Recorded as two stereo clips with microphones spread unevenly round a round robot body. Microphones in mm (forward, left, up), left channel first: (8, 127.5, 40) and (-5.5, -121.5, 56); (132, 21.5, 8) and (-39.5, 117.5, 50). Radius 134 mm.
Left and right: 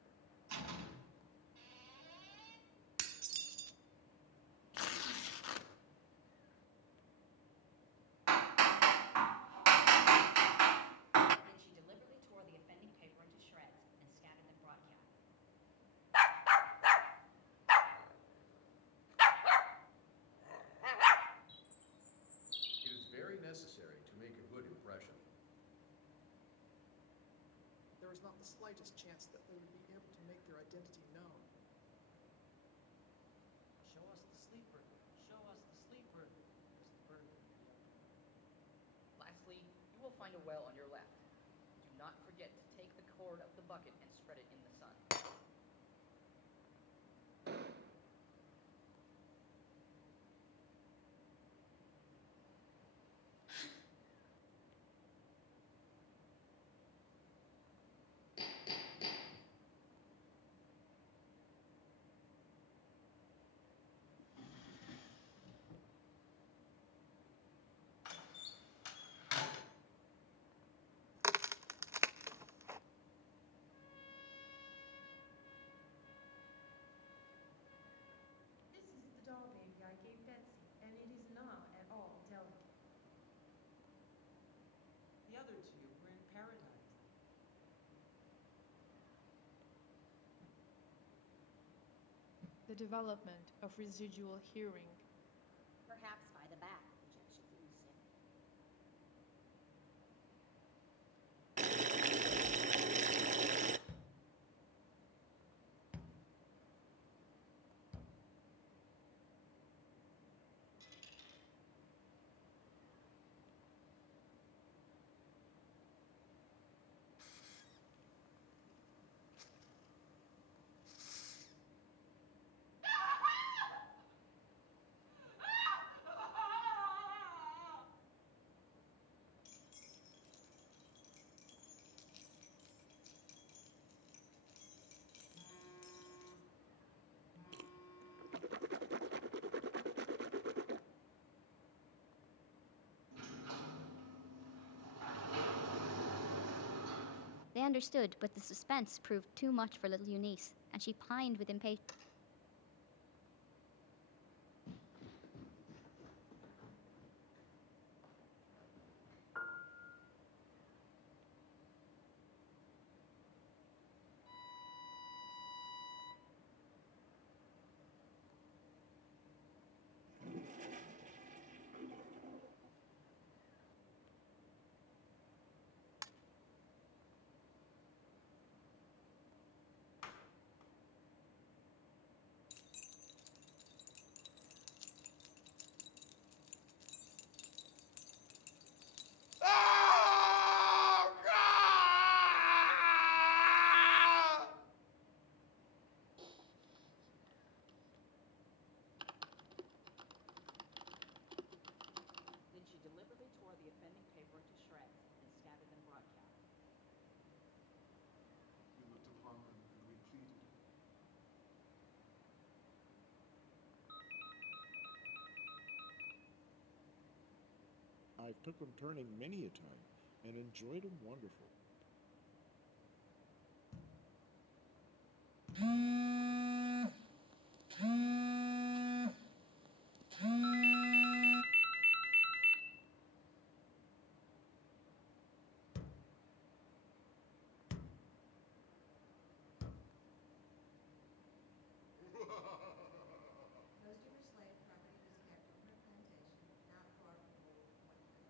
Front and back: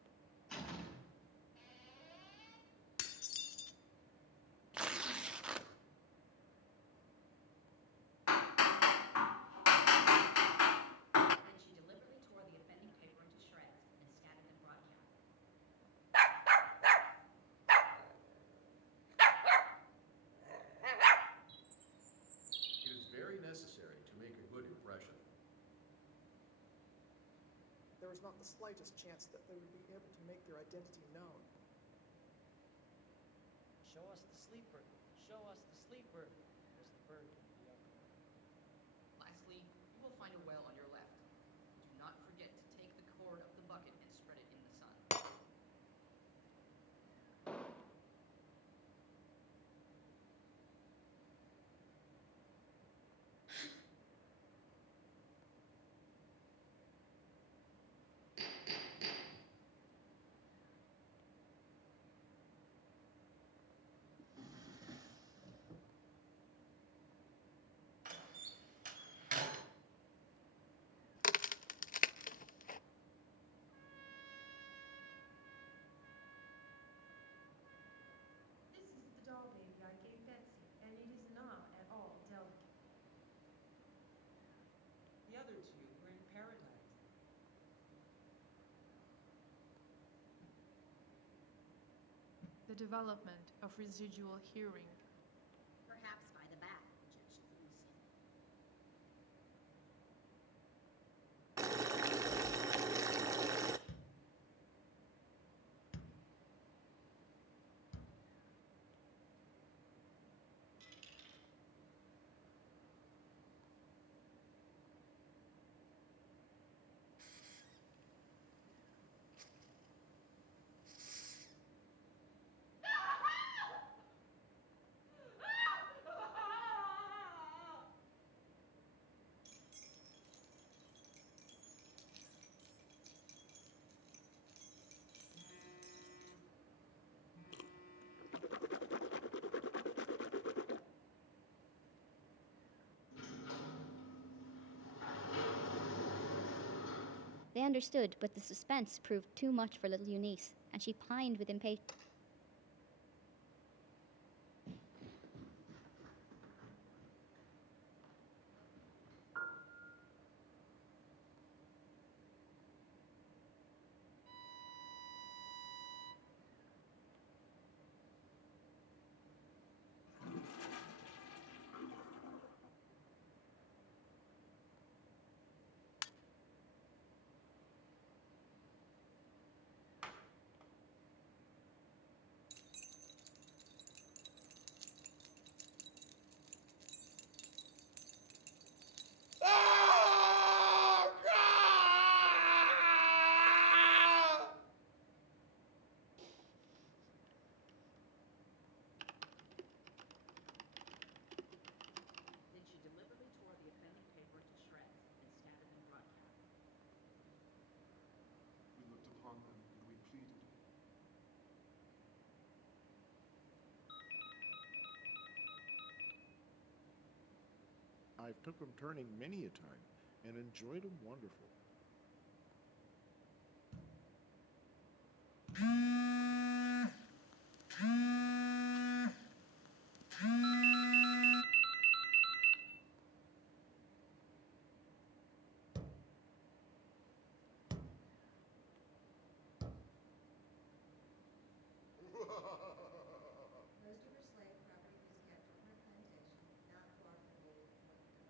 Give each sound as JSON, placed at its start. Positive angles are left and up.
{"t": 0.5, "sound": "a door slam", "azimuth_deg": -115, "distance_m": 5.5}
{"t": 3.0, "sound": "dishes clattering", "azimuth_deg": -65, "distance_m": 1.1}
{"t": 4.7, "sound": "tearing paper", "azimuth_deg": 60, "distance_m": 2.5}
{"t": 8.3, "sound": "hammering", "azimuth_deg": -65, "distance_m": 0.7}
{"t": 11.5, "sound": "a woman speaking", "azimuth_deg": -155, "distance_m": 5.5}
{"t": 16.1, "sound": "a dog barking", "azimuth_deg": 125, "distance_m": 1.3}
{"t": 21.5, "sound": "a bird", "azimuth_deg": 170, "distance_m": 2.5}
{"t": 22.8, "sound": "a man speaking", "azimuth_deg": 135, "distance_m": 5.5}
{"t": 28.0, "sound": "a woman speaking", "azimuth_deg": 45, "distance_m": 3.5}
{"t": 33.8, "sound": "a man speaking", "azimuth_deg": 60, "distance_m": 5.0}
{"t": 39.2, "sound": "a man speaking", "azimuth_deg": 170, "distance_m": 4.0}
{"t": 45.1, "sound": "breaking glass", "azimuth_deg": 30, "distance_m": 2.5}
{"t": 47.5, "sound": "an explosion", "azimuth_deg": -90, "distance_m": 0.6}
{"t": 53.5, "sound": "a gasp", "azimuth_deg": 120, "distance_m": 8.0}
{"t": 58.4, "sound": "hammering", "azimuth_deg": 160, "distance_m": 6.5}
{"t": 64.2, "sound": "a drawer", "azimuth_deg": 80, "distance_m": 4.0}
{"t": 68.0, "sound": "a door slam", "azimuth_deg": 100, "distance_m": 4.0}
{"t": 71.2, "sound": "a crack", "azimuth_deg": -15, "distance_m": 0.8}
{"t": 73.7, "sound": "a trumpet", "azimuth_deg": 160, "distance_m": 2.5}
{"t": 78.7, "sound": "a woman speaking", "azimuth_deg": 140, "distance_m": 6.5}
{"t": 85.3, "sound": "a woman speaking", "azimuth_deg": 125, "distance_m": 5.5}
{"t": 90.4, "sound": "a whoosh", "azimuth_deg": -40, "distance_m": 1.8}
{"t": 92.7, "sound": "a woman speaking", "azimuth_deg": 150, "distance_m": 1.3}
{"t": 95.9, "sound": "a woman speaking", "azimuth_deg": -10, "distance_m": 2.5}
{"t": 101.6, "sound": "boiling", "azimuth_deg": -145, "distance_m": 0.6}
{"t": 103.9, "sound": "a thud", "azimuth_deg": -10, "distance_m": 1.4}
{"t": 110.8, "sound": "a dropped coin", "azimuth_deg": -170, "distance_m": 8.5}
{"t": 117.2, "sound": "a hiss", "azimuth_deg": 100, "distance_m": 3.0}
{"t": 122.8, "sound": "a scream", "azimuth_deg": -115, "distance_m": 4.0}
{"t": 129.4, "sound": "keys jangling", "azimuth_deg": 115, "distance_m": 7.5}
{"t": 135.3, "sound": "a phone buzzing", "azimuth_deg": 10, "distance_m": 5.5}
{"t": 137.5, "sound": "a whoosh", "azimuth_deg": -65, "distance_m": 0.6}
{"t": 143.1, "sound": "a sliding door", "azimuth_deg": -65, "distance_m": 2.0}
{"t": 147.6, "sound": "a woman speaking", "azimuth_deg": 90, "distance_m": 0.5}
{"t": 151.9, "sound": "a sliding door", "azimuth_deg": 40, "distance_m": 9.5}
{"t": 154.7, "sound": "footsteps", "azimuth_deg": 120, "distance_m": 1.4}
{"t": 159.3, "sound": "a piano", "azimuth_deg": 175, "distance_m": 5.0}
{"t": 164.3, "sound": "a violin", "azimuth_deg": 160, "distance_m": 1.2}
{"t": 170.1, "sound": "a toilet flushing", "azimuth_deg": -30, "distance_m": 0.5}
{"t": 176.0, "sound": "a ringtone", "azimuth_deg": -15, "distance_m": 0.5}
{"t": 180.0, "sound": "a door slam", "azimuth_deg": 65, "distance_m": 5.5}
{"t": 182.5, "sound": "keys jangling", "azimuth_deg": 110, "distance_m": 1.4}
{"t": 189.4, "sound": "a scream", "azimuth_deg": 90, "distance_m": 3.5}
{"t": 196.2, "sound": "typing on a keyboard", "azimuth_deg": -160, "distance_m": 0.8}
{"t": 202.5, "sound": "a woman speaking", "azimuth_deg": -5, "distance_m": 2.5}
{"t": 208.8, "sound": "a man speaking", "azimuth_deg": 65, "distance_m": 9.5}
{"t": 213.9, "sound": "a ringtone", "azimuth_deg": -10, "distance_m": 1.6}
{"t": 218.2, "sound": "a man speaking", "azimuth_deg": -95, "distance_m": 0.8}
{"t": 223.7, "sound": "a thud", "azimuth_deg": 165, "distance_m": 5.0}
{"t": 225.6, "sound": "a phone buzzing", "azimuth_deg": -20, "distance_m": 0.8}
{"t": 230.4, "sound": "a ringtone", "azimuth_deg": -175, "distance_m": 2.0}
{"t": 235.8, "sound": "a thud", "azimuth_deg": 110, "distance_m": 0.8}
{"t": 242.0, "sound": "laughter", "azimuth_deg": 40, "distance_m": 3.5}
{"t": 243.8, "sound": "a woman speaking", "azimuth_deg": 120, "distance_m": 9.5}